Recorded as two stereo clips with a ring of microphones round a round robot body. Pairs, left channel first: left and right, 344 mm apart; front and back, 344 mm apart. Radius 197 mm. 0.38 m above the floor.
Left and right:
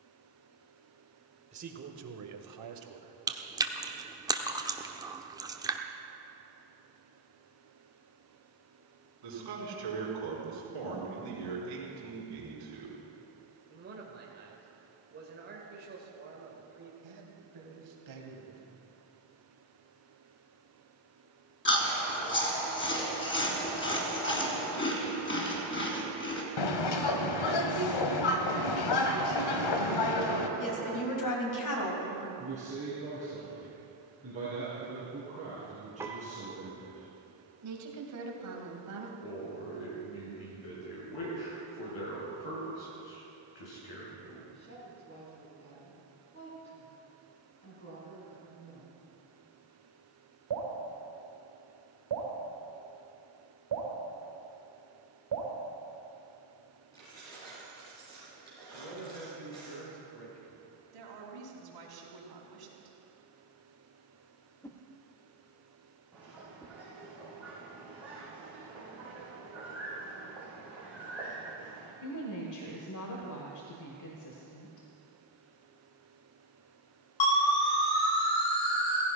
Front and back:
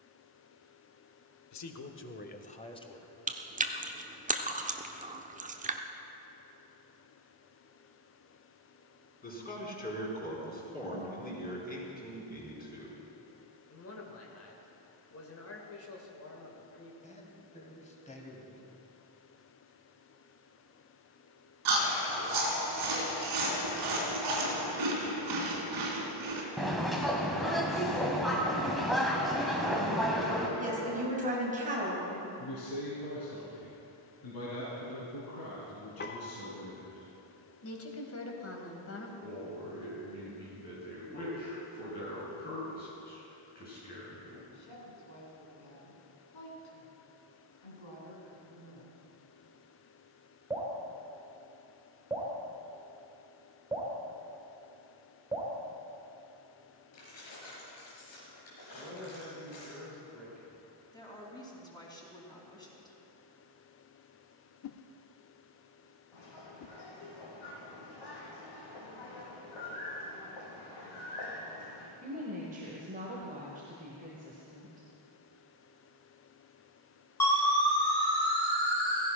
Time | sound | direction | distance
1.5 | a man speaking | 20° right | 1.3 m
3.3 | chewing | 155° right | 1.1 m
9.2 | a man speaking | 65° right | 5 m
13.7 | a man speaking | 35° right | 2.5 m
17.0 | a man speaking | 70° right | 3 m
21.6 | chewing | 145° left | 3.5 m
26.6 | a bird | 90° left | 1.1 m
30.6 | a woman speaking | 110° left | 3 m
32.4 | a man speaking | 20° right | 5 m
36.0 | a piano | 15° right | 1.4 m
37.6 | a woman speaking | 45° right | 3 m
39.2 | a man speaking | 65° left | 6.5 m
44.5 | a woman speaking | 15° left | 5 m
50.5 | dripping | 100° right | 3 m
56.9 | keys jangling | 10° left | 5.5 m
58.7 | a man speaking | 90° left | 7 m
60.9 | a woman speaking | 80° right | 4 m
64.6 | a whoosh | 10° left | 0.6 m
66.1 | a bird | 5° right | 5.5 m
72.0 | a woman speaking | 115° left | 1.6 m
77.2 | a siren | 85° left | 6.5 m